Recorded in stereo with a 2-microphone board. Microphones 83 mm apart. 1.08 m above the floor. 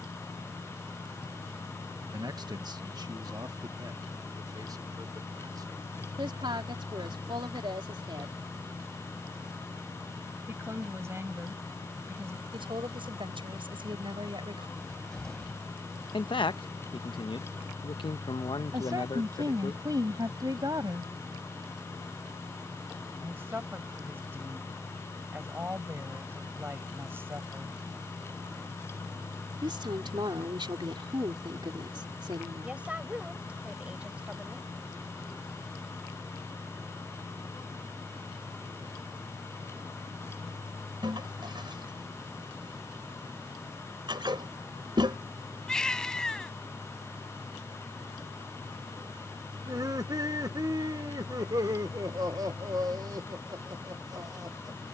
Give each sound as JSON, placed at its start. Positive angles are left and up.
{"t": 2.1, "sound": "a man speaking", "side_deg": -50}
{"t": 6.2, "sound": "a woman speaking", "side_deg": -65}
{"t": 10.5, "sound": "a woman speaking", "side_deg": -30}
{"t": 12.5, "sound": "a woman speaking", "side_deg": -75}
{"t": 14.8, "sound": "a cupboard door", "side_deg": 10}
{"t": 16.1, "sound": "a man speaking", "side_deg": 70}
{"t": 18.7, "sound": "a woman speaking", "side_deg": -45}
{"t": 23.2, "sound": "a woman speaking", "side_deg": -25}
{"t": 29.6, "sound": "a woman speaking", "side_deg": -65}
{"t": 32.6, "sound": "a woman speaking", "side_deg": -15}
{"t": 41.0, "sound": "a toilet flushing", "side_deg": -60}
{"t": 45.7, "sound": "a baby crying", "side_deg": 10}
{"t": 49.7, "sound": "laughter", "side_deg": -45}